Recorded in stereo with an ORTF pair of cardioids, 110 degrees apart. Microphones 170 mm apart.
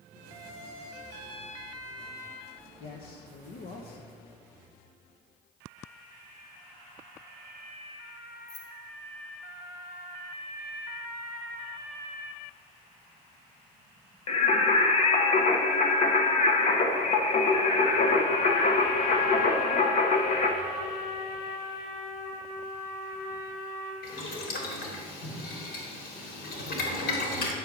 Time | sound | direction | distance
2.8 | a man speaking | 60° left | 1.0 m
8.5 | keys jangling | 45° left | 1.6 m
14.3 | singing | 40° left | 1.1 m
20.6 | a trumpet | 70° left | 2.5 m
24.0 | boiling | 70° left | 2.5 m